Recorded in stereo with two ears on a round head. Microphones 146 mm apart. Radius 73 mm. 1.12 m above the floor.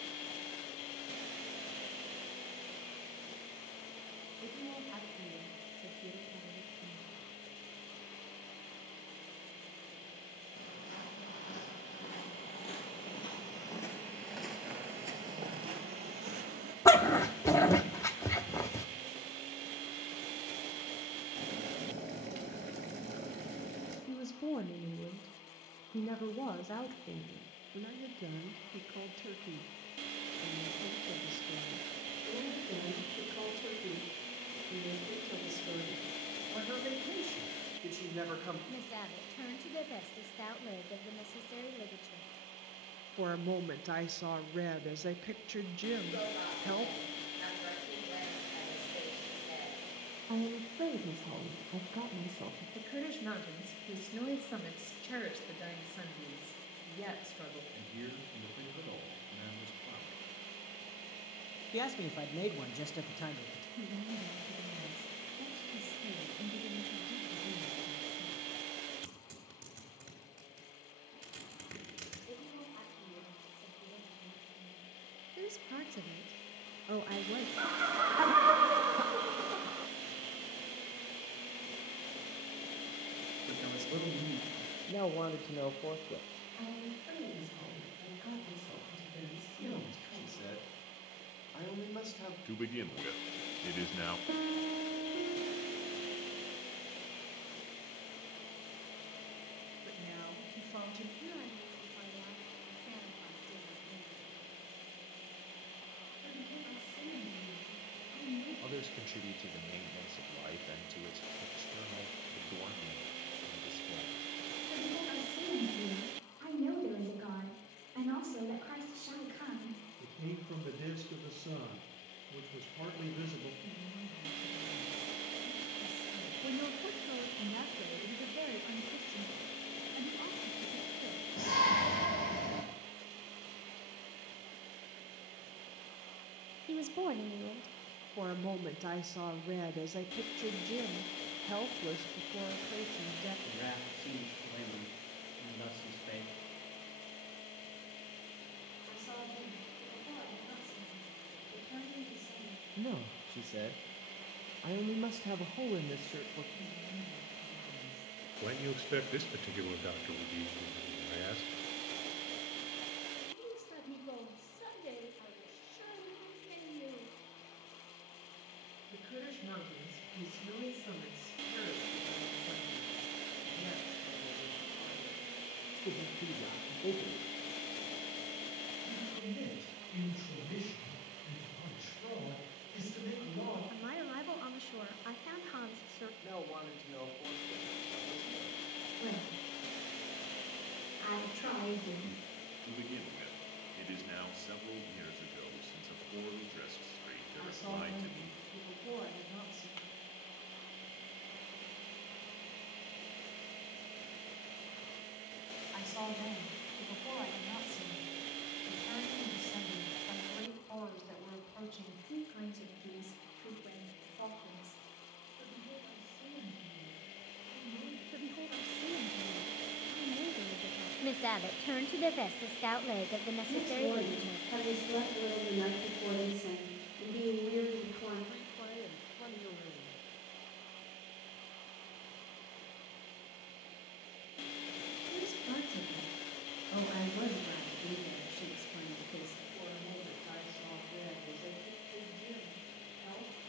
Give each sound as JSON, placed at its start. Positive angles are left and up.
{"t": 4.4, "sound": "a woman speaking", "side_deg": 5, "distance_m": 1.6}
{"t": 10.6, "sound": "footsteps", "side_deg": 55, "distance_m": 3.0}
{"t": 16.9, "sound": "a dog barking", "side_deg": 20, "distance_m": 0.6}
{"t": 21.4, "sound": "boiling", "side_deg": -45, "distance_m": 3.5}
{"t": 24.1, "sound": "a woman speaking", "side_deg": 25, "distance_m": 0.7}
{"t": 27.7, "sound": "a woman speaking", "side_deg": -50, "distance_m": 0.9}
{"t": 32.3, "sound": "a woman speaking", "side_deg": -20, "distance_m": 3.5}
{"t": 36.5, "sound": "a man speaking", "side_deg": -15, "distance_m": 1.9}
{"t": 38.7, "sound": "a woman speaking", "side_deg": 15, "distance_m": 0.7}
{"t": 43.2, "sound": "a woman speaking", "side_deg": -70, "distance_m": 0.6}
{"t": 46.0, "sound": "a woman speaking", "side_deg": 65, "distance_m": 4.5}
{"t": 50.3, "sound": "a woman speaking", "side_deg": -30, "distance_m": 0.9}
{"t": 52.8, "sound": "a woman speaking", "side_deg": 10, "distance_m": 2.0}
{"t": 57.7, "sound": "a man speaking", "side_deg": -55, "distance_m": 1.4}
{"t": 61.7, "sound": "a man speaking", "side_deg": 20, "distance_m": 0.6}
{"t": 63.8, "sound": "a woman speaking", "side_deg": -60, "distance_m": 1.2}
{"t": 69.0, "sound": "tearing paper", "side_deg": -50, "distance_m": 2.5}
{"t": 72.3, "sound": "a woman speaking", "side_deg": 40, "distance_m": 3.5}
{"t": 75.4, "sound": "a woman speaking", "side_deg": -60, "distance_m": 0.7}
{"t": 77.6, "sound": "laughter", "side_deg": -15, "distance_m": 0.6}
{"t": 83.5, "sound": "a man speaking", "side_deg": -70, "distance_m": 1.6}
{"t": 84.9, "sound": "a man speaking", "side_deg": 30, "distance_m": 0.5}
{"t": 86.6, "sound": "a woman speaking", "side_deg": -5, "distance_m": 5.5}
{"t": 89.6, "sound": "a man speaking", "side_deg": 25, "distance_m": 1.8}
{"t": 92.5, "sound": "a man speaking", "side_deg": 10, "distance_m": 0.7}
{"t": 94.3, "sound": "a piano", "side_deg": -55, "distance_m": 0.6}
{"t": 99.8, "sound": "a woman speaking", "side_deg": -65, "distance_m": 1.8}
{"t": 101.2, "sound": "a woman speaking", "side_deg": -5, "distance_m": 2.0}
{"t": 106.2, "sound": "a woman speaking", "side_deg": 90, "distance_m": 5.0}
{"t": 108.6, "sound": "a man speaking", "side_deg": -30, "distance_m": 0.9}
{"t": 114.7, "sound": "a woman speaking", "side_deg": -15, "distance_m": 4.0}
{"t": 120.0, "sound": "a man speaking", "side_deg": -60, "distance_m": 1.4}
{"t": 123.6, "sound": "a woman speaking", "side_deg": 85, "distance_m": 5.5}
{"t": 126.4, "sound": "a woman speaking", "side_deg": -65, "distance_m": 0.8}
{"t": 131.4, "sound": "a shout", "side_deg": 55, "distance_m": 1.3}
{"t": 136.7, "sound": "a woman speaking", "side_deg": -35, "distance_m": 0.7}
{"t": 138.2, "sound": "a woman speaking", "side_deg": -25, "distance_m": 0.7}
{"t": 143.4, "sound": "a man speaking", "side_deg": 50, "distance_m": 2.0}
{"t": 148.9, "sound": "a woman speaking", "side_deg": 25, "distance_m": 2.5}
{"t": 152.8, "sound": "a man speaking", "side_deg": -40, "distance_m": 0.6}
{"t": 156.5, "sound": "a woman speaking", "side_deg": 5, "distance_m": 2.0}
{"t": 158.4, "sound": "a man speaking", "side_deg": -55, "distance_m": 0.9}
{"t": 163.2, "sound": "a woman speaking", "side_deg": 40, "distance_m": 1.8}
{"t": 168.9, "sound": "a woman speaking", "side_deg": 35, "distance_m": 6.0}
{"t": 175.8, "sound": "a man speaking", "side_deg": 55, "distance_m": 1.0}
{"t": 178.8, "sound": "a man speaking", "side_deg": 80, "distance_m": 7.0}
{"t": 183.7, "sound": "a woman speaking", "side_deg": -80, "distance_m": 1.0}
{"t": 186.2, "sound": "a man speaking", "side_deg": 10, "distance_m": 2.5}
{"t": 189.0, "sound": "a woman speaking", "side_deg": 55, "distance_m": 3.0}
{"t": 192.6, "sound": "a man speaking", "side_deg": -65, "distance_m": 1.4}
{"t": 197.4, "sound": "a woman speaking", "side_deg": 20, "distance_m": 7.5}
{"t": 199.8, "sound": "tapping", "side_deg": 20, "distance_m": 1.3}
{"t": 205.7, "sound": "a woman speaking", "side_deg": 10, "distance_m": 4.5}
{"t": 212.1, "sound": "a woman speaking", "side_deg": 70, "distance_m": 2.5}
{"t": 215.4, "sound": "a woman speaking", "side_deg": 40, "distance_m": 4.5}
{"t": 218.1, "sound": "a woman speaking", "side_deg": -40, "distance_m": 0.5}
{"t": 221.0, "sound": "a woman speaking", "side_deg": 10, "distance_m": 0.5}
{"t": 223.5, "sound": "a woman speaking", "side_deg": 30, "distance_m": 3.0}
{"t": 228.3, "sound": "a woman speaking", "side_deg": 30, "distance_m": 1.1}
{"t": 235.1, "sound": "a woman speaking", "side_deg": 65, "distance_m": 2.0}
{"t": 239.5, "sound": "a woman speaking", "side_deg": 0, "distance_m": 4.5}